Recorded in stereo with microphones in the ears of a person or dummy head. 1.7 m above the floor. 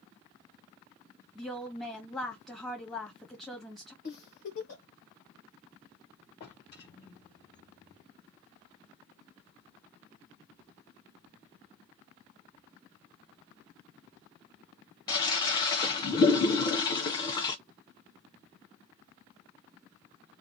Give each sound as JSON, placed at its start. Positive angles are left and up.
{"t": 1.4, "sound": "a woman speaking", "side_deg": -5, "distance_m": 1.6}
{"t": 4.0, "sound": "a giggle", "side_deg": 40, "distance_m": 1.2}
{"t": 6.4, "sound": "a drawer", "side_deg": 25, "distance_m": 1.5}
{"t": 15.1, "sound": "a toilet flushing", "side_deg": 20, "distance_m": 0.7}